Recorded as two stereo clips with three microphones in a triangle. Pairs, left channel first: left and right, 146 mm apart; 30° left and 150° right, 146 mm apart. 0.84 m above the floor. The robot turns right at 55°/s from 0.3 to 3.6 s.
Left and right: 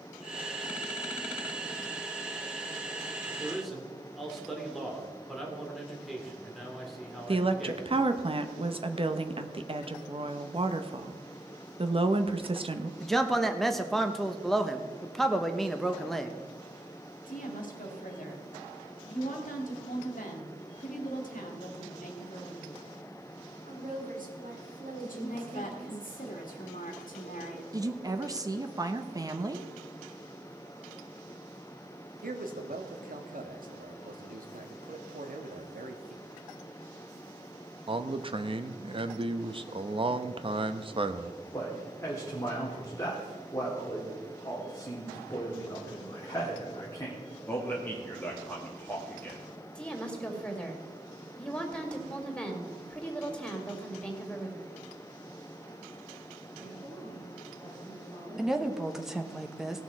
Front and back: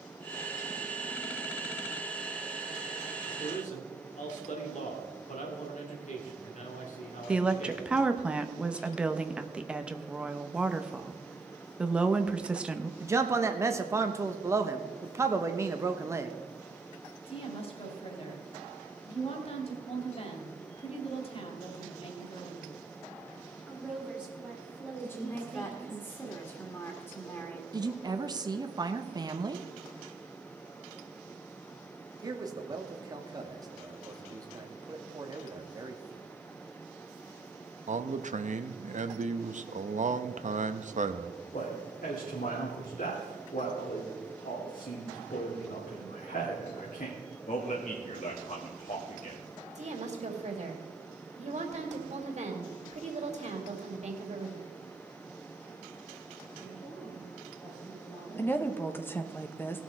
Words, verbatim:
There is I'll study law, but I want an education, and now I see how... The electric power plant was a building at the edge of Royal Waterfall. The low and persistent... The jump on that mess of farm tools below him would probably mean a broken leg. Tia must go further. He walked on to Pont-Aven, a pretty little town built in Jamaica. A rover's wet flow to make that considerate remark to Mary. Did you ever see a finer family? Here was the wealth of Calcutta, as the man was used back and put poured out on very feet. On the train, Andy was a long time silent. But as to my uncle's death, well, it all seems boiled up in my head. I can't. Won't let me hear that kind of talk again. Dia must go further. He walked on to Pont-Aven, a pretty little town built on the bank of a river. Another bold attempt like this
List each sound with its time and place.
3.3 s a man speaking: 20° right, 2.5 m; by 7.9 s straight ahead, 2.5 m
7.3 s a woman speaking: 70° right, 0.8 m
13.0 s a man speaking: 175° left, 0.8 m
17.3 s a woman speaking: 75° left, 2 m
23.7 s a woman speaking: 65° right, 4 m
25.0 s a woman speaking: 100° left, 1.6 m
27.7 s a woman speaking: 125° right, 0.7 m
32.2 s a man speaking: 85° right, 1.4 m
37.9 s a man speaking: 140° right, 0.7 m
41.5 s a man speaking: 25° left, 2.5 m
47.5 s a man speaking: 15° left, 1.6 m
49.8 s a woman speaking: 175° left, 2 m
56.6 s a woman speaking: 30° right, 4.5 m
58.4 s a woman speaking: 10° right, 0.9 m